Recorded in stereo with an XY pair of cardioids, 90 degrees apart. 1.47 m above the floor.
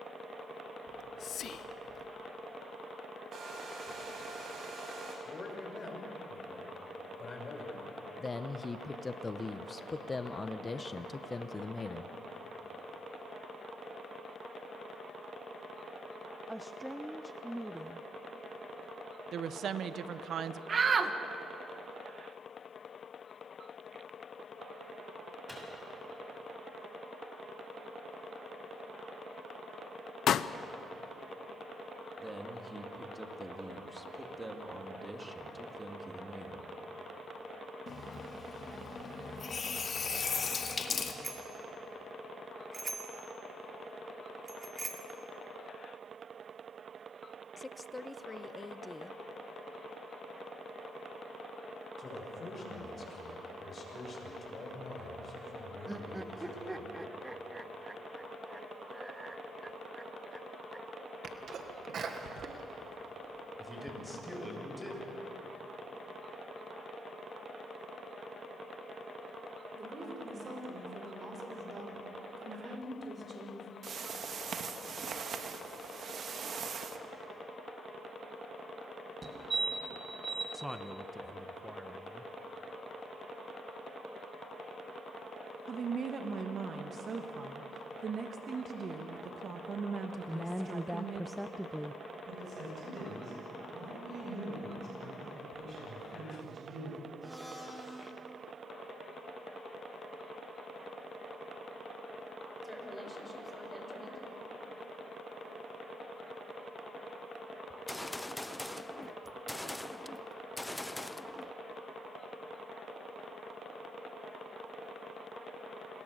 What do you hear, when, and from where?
0.9 s whispering: 65° left, 0.9 m
3.3 s a hair dryer: 70° right, 6 m
5.2 s a man speaking: 45° left, 5.5 m
8.2 s a man speaking: 30° left, 0.9 m
16.5 s a woman speaking: 5° right, 0.5 m
19.3 s a woman speaking: 70° right, 0.9 m
20.7 s a shout: 45° right, 1.6 m
25.5 s a microwave: 5° right, 6.5 m
30.3 s a pop: 70° left, 0.7 m
32.2 s a man speaking: 20° right, 2 m
37.9 s a running tap: 45° left, 1.9 m
41.2 s a bicycle bell: 25° right, 2.5 m
47.6 s a woman speaking: 25° left, 0.9 m
52.0 s a man speaking: 45° left, 7 m
55.9 s laughter: 15° right, 1.6 m
61.2 s a sneeze: 60° right, 1.6 m
63.6 s a man speaking: straight ahead, 5.5 m
69.7 s a woman speaking: 45° right, 6 m
73.8 s a whoosh: 60° right, 1.5 m
79.2 s a fire alarm: 35° right, 3 m
80.5 s a man speaking: straight ahead, 1.1 m
85.7 s a woman speaking: 55° right, 1.4 m
90.3 s a woman speaking: straight ahead, 0.6 m
92.2 s a man speaking: 55° right, 8 m
97.2 s a blender: 5° left, 3.5 m
102.6 s a woman speaking: straight ahead, 6 m
107.7 s a gunshot: 10° left, 0.5 m